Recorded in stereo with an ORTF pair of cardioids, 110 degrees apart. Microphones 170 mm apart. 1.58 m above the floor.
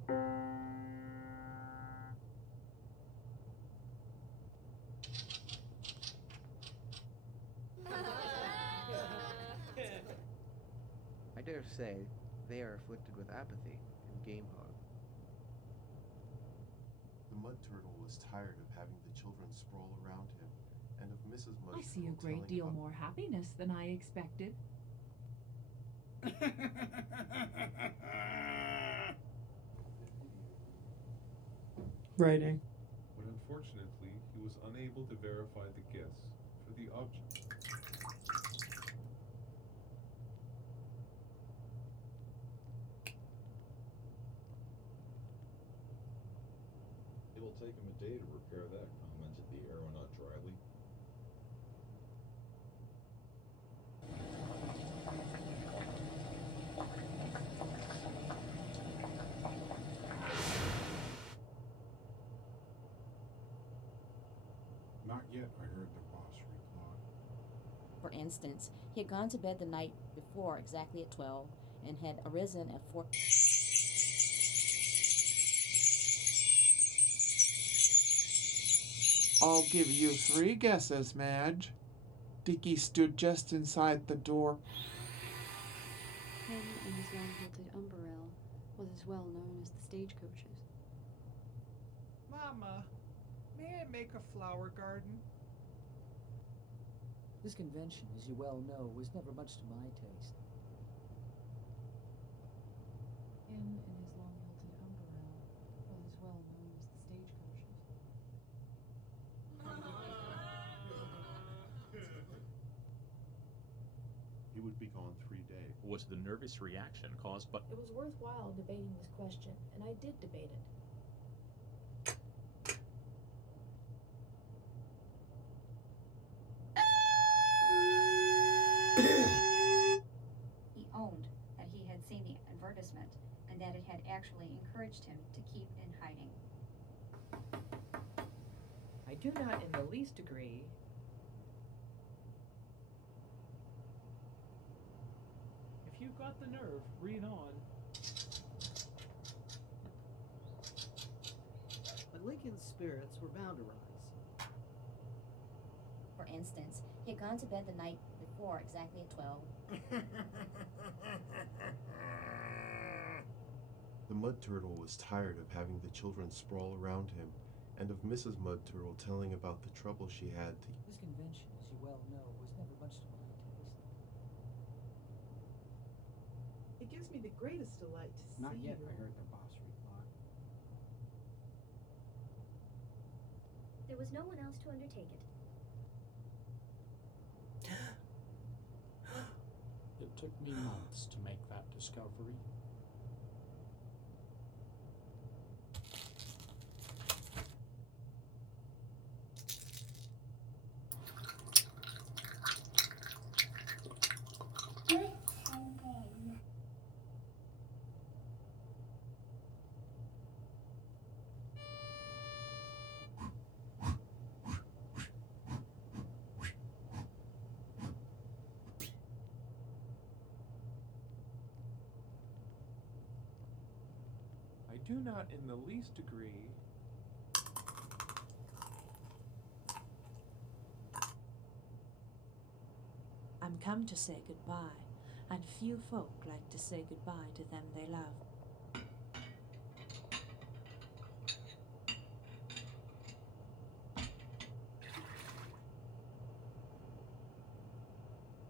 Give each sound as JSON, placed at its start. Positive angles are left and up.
{"t": 0.1, "sound": "a piano", "azimuth_deg": 55, "distance_m": 1.0}
{"t": 5.0, "sound": "a bird", "azimuth_deg": -45, "distance_m": 0.6}
{"t": 7.8, "sound": "laughter", "azimuth_deg": -40, "distance_m": 0.5}
{"t": 11.4, "sound": "a man speaking", "azimuth_deg": -5, "distance_m": 0.5}
{"t": 17.3, "sound": "a man speaking", "azimuth_deg": -25, "distance_m": 1.3}
{"t": 21.7, "sound": "a woman speaking", "azimuth_deg": -50, "distance_m": 0.5}
{"t": 26.2, "sound": "laughter", "azimuth_deg": 55, "distance_m": 0.8}
{"t": 29.7, "sound": "writing", "azimuth_deg": -60, "distance_m": 0.6}
{"t": 33.2, "sound": "a man speaking", "azimuth_deg": -60, "distance_m": 1.9}
{"t": 37.3, "sound": "dripping", "azimuth_deg": -20, "distance_m": 0.9}
{"t": 43.0, "sound": "a finger snap", "azimuth_deg": -10, "distance_m": 0.9}
{"t": 47.4, "sound": "a man speaking", "azimuth_deg": 45, "distance_m": 0.9}
{"t": 54.0, "sound": "boiling", "azimuth_deg": 30, "distance_m": 1.0}
{"t": 60.1, "sound": "a whoosh", "azimuth_deg": -5, "distance_m": 0.9}
{"t": 65.0, "sound": "a man speaking", "azimuth_deg": -60, "distance_m": 1.5}
{"t": 68.0, "sound": "a woman speaking", "azimuth_deg": 30, "distance_m": 0.5}
{"t": 73.1, "sound": "a drill", "azimuth_deg": 65, "distance_m": 0.7}
{"t": 79.4, "sound": "a woman speaking", "azimuth_deg": -35, "distance_m": 0.7}
{"t": 84.6, "sound": "a blender", "azimuth_deg": -60, "distance_m": 1.1}
{"t": 86.5, "sound": "a woman speaking", "azimuth_deg": -5, "distance_m": 0.8}
{"t": 92.3, "sound": "a woman speaking", "azimuth_deg": -55, "distance_m": 0.8}
{"t": 97.4, "sound": "a man speaking", "azimuth_deg": -25, "distance_m": 0.6}
{"t": 103.5, "sound": "a woman speaking", "azimuth_deg": -20, "distance_m": 1.2}
{"t": 109.5, "sound": "laughter", "azimuth_deg": -45, "distance_m": 2.0}
{"t": 114.5, "sound": "a man speaking", "azimuth_deg": -40, "distance_m": 0.9}
{"t": 115.8, "sound": "a man speaking", "azimuth_deg": -20, "distance_m": 0.5}
{"t": 117.7, "sound": "a woman speaking", "azimuth_deg": -35, "distance_m": 1.3}
{"t": 122.0, "sound": "a camera shutter", "azimuth_deg": -50, "distance_m": 1.7}
{"t": 126.8, "sound": "a scream", "azimuth_deg": -55, "distance_m": 1.0}
{"t": 129.0, "sound": "a cough", "azimuth_deg": -15, "distance_m": 0.8}
{"t": 130.8, "sound": "a woman speaking", "azimuth_deg": -60, "distance_m": 1.8}
{"t": 137.1, "sound": "knocking", "azimuth_deg": -65, "distance_m": 1.0}
{"t": 139.1, "sound": "a man speaking", "azimuth_deg": -45, "distance_m": 1.0}
{"t": 145.8, "sound": "a woman speaking", "azimuth_deg": -50, "distance_m": 0.6}
{"t": 147.9, "sound": "a bird", "azimuth_deg": -45, "distance_m": 2.0}
{"t": 152.1, "sound": "a man speaking", "azimuth_deg": 45, "distance_m": 0.5}
{"t": 154.4, "sound": "a clap", "azimuth_deg": -65, "distance_m": 1.9}
{"t": 156.2, "sound": "a woman speaking", "azimuth_deg": -50, "distance_m": 1.9}
{"t": 159.7, "sound": "laughter", "azimuth_deg": 45, "distance_m": 0.5}
{"t": 164.1, "sound": "a man speaking", "azimuth_deg": -40, "distance_m": 0.7}
{"t": 170.9, "sound": "a man speaking", "azimuth_deg": 35, "distance_m": 1.0}
{"t": 176.8, "sound": "a woman speaking", "azimuth_deg": -30, "distance_m": 1.1}
{"t": 178.4, "sound": "a man speaking", "azimuth_deg": 30, "distance_m": 0.6}
{"t": 183.9, "sound": "a woman speaking", "azimuth_deg": -55, "distance_m": 1.7}
{"t": 187.6, "sound": "a gasp", "azimuth_deg": -35, "distance_m": 1.3}
{"t": 190.0, "sound": "a man speaking", "azimuth_deg": 25, "distance_m": 0.7}
{"t": 195.7, "sound": "sawing", "azimuth_deg": -35, "distance_m": 0.6}
{"t": 199.4, "sound": "a rattle", "azimuth_deg": 0, "distance_m": 0.6}
{"t": 200.9, "sound": "chewing", "azimuth_deg": -25, "distance_m": 0.9}
{"t": 204.9, "sound": "a child speaking", "azimuth_deg": -50, "distance_m": 2.0}
{"t": 211.6, "sound": "a violin", "azimuth_deg": 65, "distance_m": 0.6}
{"t": 213.2, "sound": "a whoosh", "azimuth_deg": -50, "distance_m": 2.0}
{"t": 218.8, "sound": "a clunk", "azimuth_deg": -60, "distance_m": 0.7}
{"t": 224.7, "sound": "a man speaking", "azimuth_deg": -30, "distance_m": 0.7}
{"t": 227.3, "sound": "chewing", "azimuth_deg": -5, "distance_m": 0.9}
{"t": 233.4, "sound": "a woman speaking", "azimuth_deg": -30, "distance_m": 0.7}
{"t": 238.7, "sound": "a clink", "azimuth_deg": -35, "distance_m": 1.6}
{"t": 244.8, "sound": "a splash", "azimuth_deg": -70, "distance_m": 1.9}